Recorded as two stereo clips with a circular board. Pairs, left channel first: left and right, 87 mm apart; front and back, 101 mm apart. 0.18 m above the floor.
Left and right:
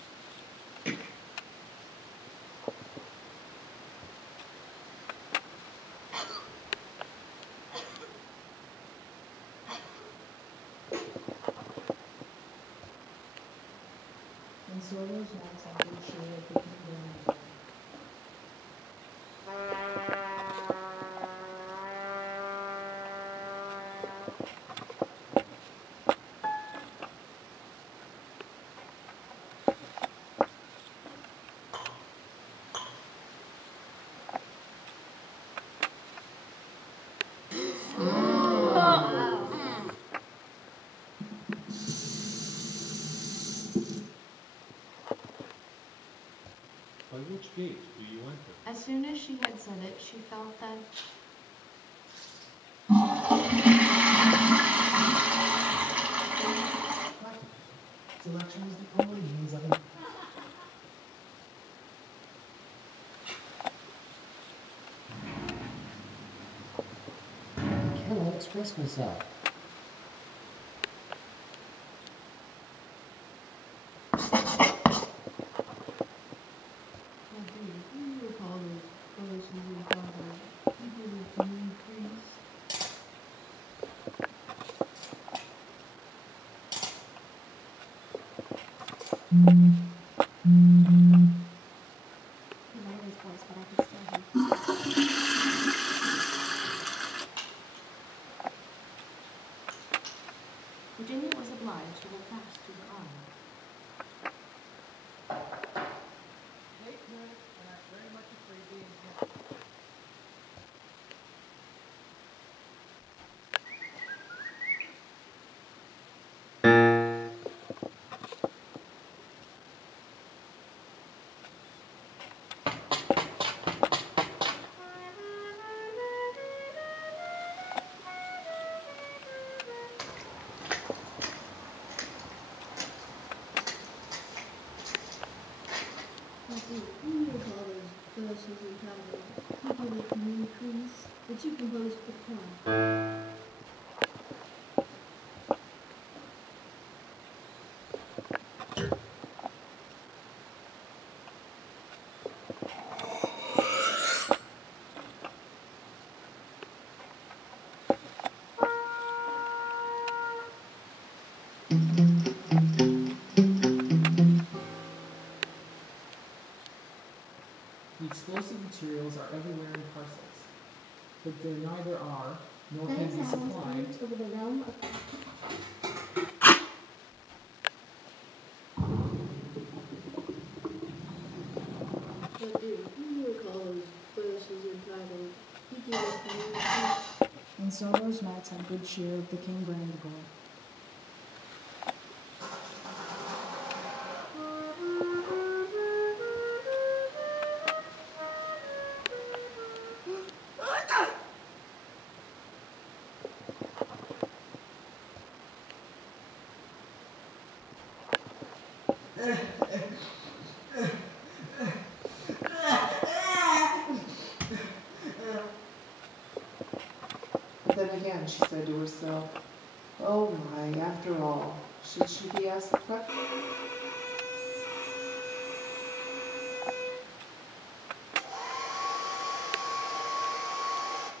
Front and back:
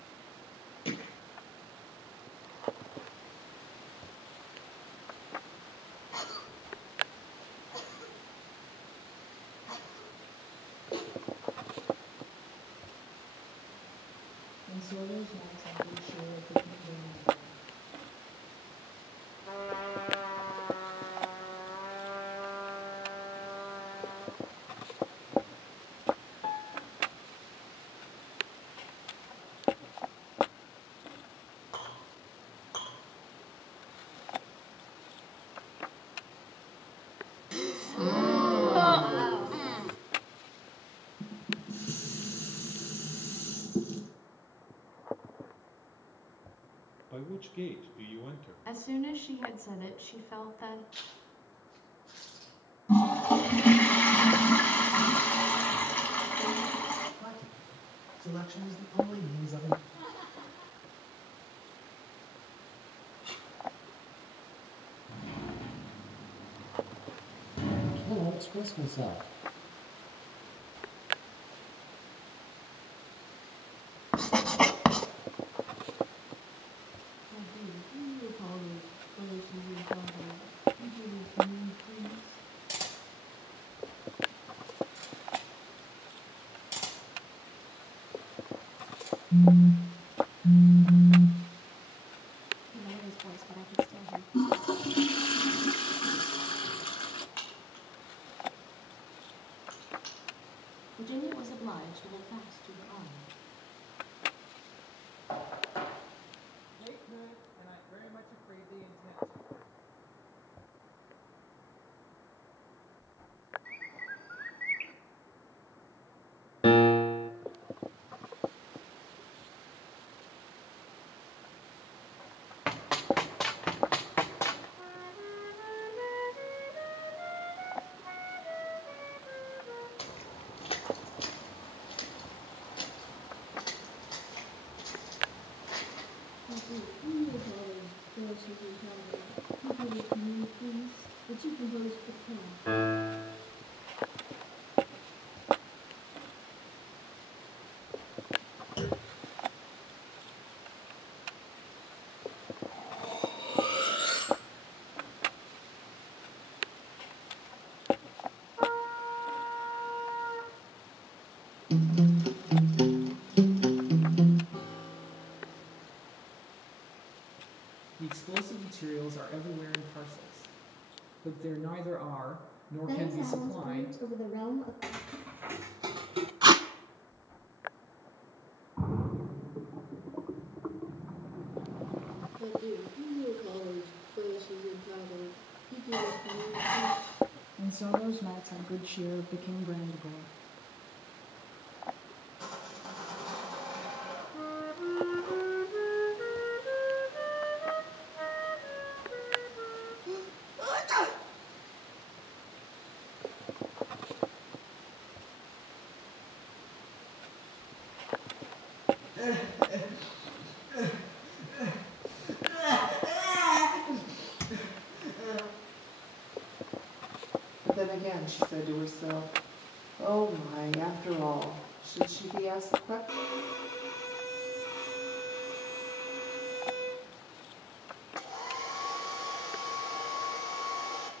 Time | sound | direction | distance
0.8 | hammering | 20° right | 4 m
6.1 | a cough | 20° right | 1.6 m
10.9 | a snare drum | 35° right | 2.5 m
14.7 | a woman speaking | 45° right | 3.5 m
19.4 | a trumpet | 60° right | 3.5 m
26.4 | a piano | 10° left | 0.7 m
31.7 | a clink | 50° right | 6 m
37.5 | a gasp | 115° right | 0.8 m
41.2 | dishes clattering | 65° right | 1.5 m
47.1 | a man speaking | 75° right | 3.5 m
48.6 | a woman speaking | 35° left | 1.6 m
50.9 | a zipper | 85° right | 8.5 m
52.9 | a toilet flushing | 45° right | 1.3 m
57.2 | a man speaking | 90° right | 8 m
59.9 | laughter | 45° right | 4 m
63.2 | tape being pulled | 165° right | 2.5 m
65.1 | a sliding door | 25° right | 3 m
67.8 | a man speaking | 5° right | 3 m
74.1 | writing | 70° left | 0.8 m
77.3 | a woman speaking | 45° left | 1.6 m
82.7 | a camera shutter | 125° right | 3.5 m
89.3 | a phone buzzing | 70° right | 0.7 m
92.7 | a woman speaking | 100° right | 1.1 m
94.3 | a toilet flushing | straight ahead | 0.6 m
97.4 | a crack | 70° right | 5 m
101.0 | a woman speaking | 20° right | 2 m
105.3 | knocking | 65° right | 8 m
106.8 | a woman speaking | 70° right | 7 m
113.7 | a bird | 70° left | 0.9 m
116.6 | a piano | straight ahead | 1.0 m
122.7 | running footsteps | 100° right | 2 m
124.8 | a flute | 175° right | 1.6 m
130.0 | footsteps | straight ahead | 2 m
136.5 | a woman speaking | 5° right | 3.5 m
142.7 | a piano | 75° right | 8 m
148.8 | a clunk | 15° right | 0.7 m
152.7 | cutlery clinking | 40° right | 2.5 m
158.6 | a trumpet | 95° right | 8.5 m
161.7 | a guitar | straight behind | 1.1 m
164.5 | a guitar | 55° right | 4 m
168.0 | a man speaking | 90° right | 3 m
172.9 | a woman speaking | 50° right | 3.5 m
174.8 | footsteps | 95° right | 2 m
176.4 | tape being pulled | 150° left | 0.6 m
178.8 | a splash | 105° right | 1.0 m
182.4 | a woman speaking | 155° left | 2.5 m
185.9 | dishes clattering | 25° left | 0.7 m
187.6 | a woman speaking | 110° right | 2 m
192.4 | sawing | 95° right | 6 m
194.3 | a flute | 80° right | 1.4 m
200.1 | a sneeze | 160° right | 2 m
209.2 | crying | 125° right | 8 m
214.4 | a squeak | 40° right | 0.7 m
217.7 | a woman speaking | 120° right | 5.5 m
223.1 | a violin | 40° left | 1.6 m
228.2 | a hair dryer | 50° right | 7.5 m